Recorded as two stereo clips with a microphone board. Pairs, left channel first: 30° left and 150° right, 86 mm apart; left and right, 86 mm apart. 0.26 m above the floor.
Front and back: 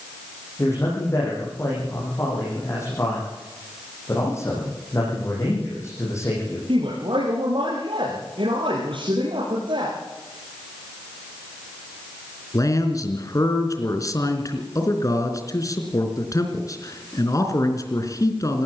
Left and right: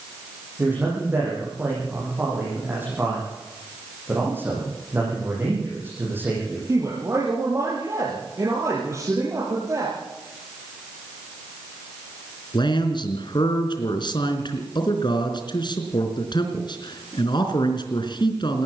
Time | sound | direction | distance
0.6 | a man speaking | 25° right | 10 m
6.7 | a man speaking | 145° right | 5.5 m
12.5 | a man speaking | 75° left | 3.5 m